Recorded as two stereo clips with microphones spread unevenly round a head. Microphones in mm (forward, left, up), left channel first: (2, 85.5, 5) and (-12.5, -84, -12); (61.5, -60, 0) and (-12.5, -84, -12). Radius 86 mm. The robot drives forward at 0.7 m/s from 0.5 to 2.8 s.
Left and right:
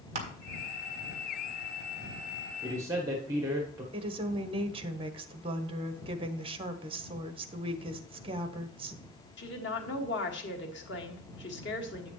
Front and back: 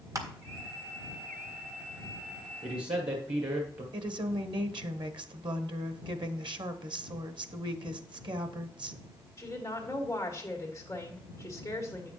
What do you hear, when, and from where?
0.1 s crushing: 135° right, 1.6 m
2.6 s a man speaking: 165° right, 1.1 m
3.9 s a woman speaking: 155° right, 1.0 m
9.4 s a woman speaking: 90° left, 1.8 m